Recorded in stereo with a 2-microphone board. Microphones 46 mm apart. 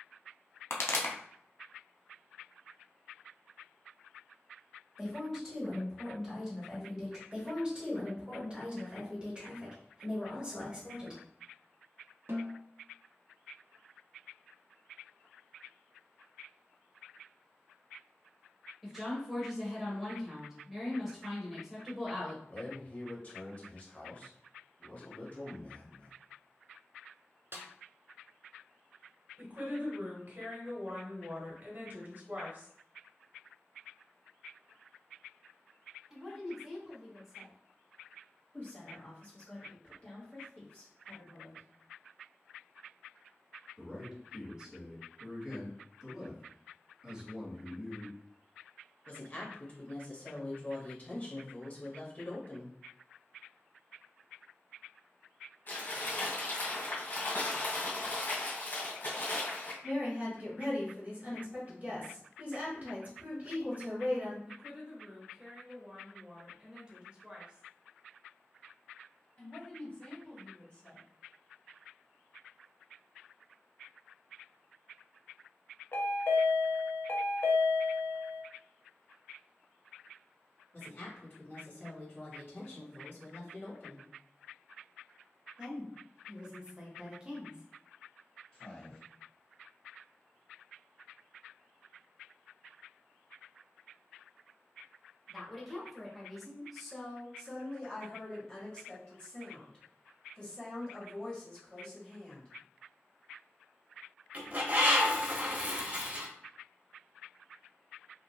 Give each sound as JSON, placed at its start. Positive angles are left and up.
{"t": 0.7, "sound": "a pop", "side_deg": 70, "distance_m": 0.7}
{"t": 5.0, "sound": "a woman speaking", "side_deg": 0, "distance_m": 1.5}
{"t": 7.3, "sound": "a woman speaking", "side_deg": -20, "distance_m": 1.5}
{"t": 12.3, "sound": "a snare drum", "side_deg": -60, "distance_m": 0.8}
{"t": 18.8, "sound": "a woman speaking", "side_deg": 0, "distance_m": 1.2}
{"t": 22.5, "sound": "a man speaking", "side_deg": 35, "distance_m": 1.0}
{"t": 27.5, "sound": "a snare drum", "side_deg": -65, "distance_m": 0.8}
{"t": 29.4, "sound": "a woman speaking", "side_deg": -45, "distance_m": 1.1}
{"t": 36.1, "sound": "a woman speaking", "side_deg": 0, "distance_m": 1.0}
{"t": 38.5, "sound": "a woman speaking", "side_deg": 30, "distance_m": 1.6}
{"t": 43.8, "sound": "a man speaking", "side_deg": -10, "distance_m": 1.8}
{"t": 49.1, "sound": "a woman speaking", "side_deg": 35, "distance_m": 1.0}
{"t": 55.7, "sound": "crumpling", "side_deg": 45, "distance_m": 1.9}
{"t": 59.8, "sound": "a woman speaking", "side_deg": -35, "distance_m": 1.4}
{"t": 64.5, "sound": "a woman speaking", "side_deg": -25, "distance_m": 0.9}
{"t": 69.4, "sound": "a woman speaking", "side_deg": 30, "distance_m": 1.5}
{"t": 75.9, "sound": "a chime", "side_deg": 60, "distance_m": 0.6}
{"t": 80.7, "sound": "a woman speaking", "side_deg": 40, "distance_m": 1.8}
{"t": 85.6, "sound": "a woman speaking", "side_deg": -20, "distance_m": 0.8}
{"t": 88.5, "sound": "a man speaking", "side_deg": 25, "distance_m": 1.7}
{"t": 95.3, "sound": "a woman speaking", "side_deg": 0, "distance_m": 0.9}
{"t": 97.4, "sound": "a woman speaking", "side_deg": 20, "distance_m": 1.4}
{"t": 104.3, "sound": "a bird", "side_deg": -35, "distance_m": 0.6}